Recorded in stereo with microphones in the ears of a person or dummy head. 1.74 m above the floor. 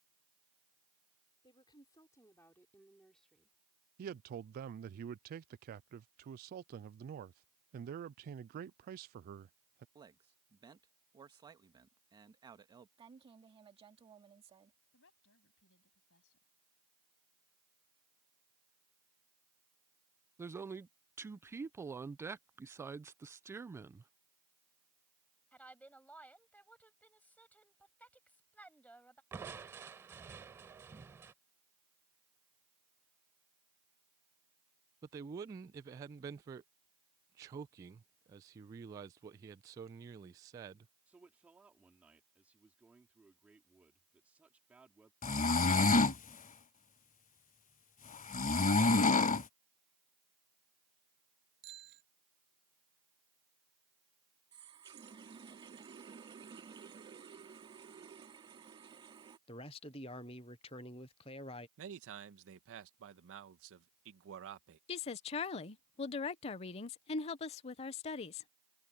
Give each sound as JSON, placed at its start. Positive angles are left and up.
{"t": 1.4, "sound": "a woman speaking", "side_deg": 25}
{"t": 4.0, "sound": "a man speaking", "side_deg": -55}
{"t": 9.9, "sound": "a man speaking", "side_deg": -25}
{"t": 13.0, "sound": "a woman speaking", "side_deg": -25}
{"t": 14.9, "sound": "a woman speaking", "side_deg": 70}
{"t": 20.4, "sound": "a woman speaking", "side_deg": -15}
{"t": 25.5, "sound": "a woman speaking", "side_deg": 5}
{"t": 29.3, "sound": "crushing", "side_deg": -15}
{"t": 35.0, "sound": "a man speaking", "side_deg": -20}
{"t": 41.1, "sound": "a man speaking", "side_deg": -10}
{"t": 45.2, "sound": "snoring", "side_deg": 40}
{"t": 51.6, "sound": "a bicycle bell", "side_deg": -65}
{"t": 54.5, "sound": "a running tap", "side_deg": -25}
{"t": 59.5, "sound": "a man speaking", "side_deg": 30}
{"t": 61.8, "sound": "a man speaking", "side_deg": -75}
{"t": 64.9, "sound": "a woman speaking", "side_deg": 30}